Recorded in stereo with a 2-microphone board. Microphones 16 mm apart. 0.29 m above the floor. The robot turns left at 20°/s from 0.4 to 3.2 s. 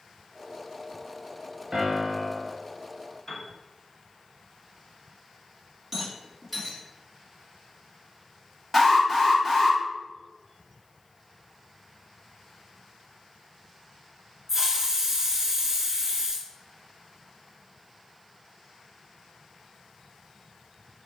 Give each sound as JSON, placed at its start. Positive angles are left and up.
{"t": 1.7, "sound": "a piano", "side_deg": -35, "distance_m": 0.8}
{"t": 3.3, "sound": "a piano", "side_deg": 15, "distance_m": 1.4}
{"t": 5.9, "sound": "a rattle", "side_deg": -5, "distance_m": 1.7}
{"t": 8.7, "sound": "an alarm", "side_deg": 5, "distance_m": 1.7}
{"t": 14.5, "sound": "a hiss", "side_deg": -30, "distance_m": 0.5}